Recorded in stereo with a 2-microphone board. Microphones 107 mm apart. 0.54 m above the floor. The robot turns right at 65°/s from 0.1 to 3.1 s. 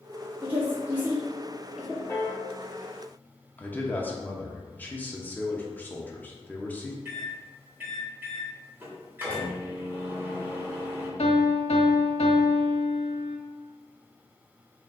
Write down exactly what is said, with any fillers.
Because, you see, I did ask Mother. She said sailors were soldiers. They were sea.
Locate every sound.
0.4 s a woman speaking: 20° right (ahead or behind), 1.0 m; by 2.0 s 5° right (ahead or behind), 1.0 m
2.1 s a piano: 25° left (ahead or behind), 1.0 m; by 2.4 s 10° left (ahead or behind), 1.0 m
3.6 s a man speaking: 15° left (ahead or behind), 0.6 m
7.0 s a microwave: 20° right (ahead or behind), 1.4 m
11.2 s a piano: 70° left (ahead or behind), 0.6 m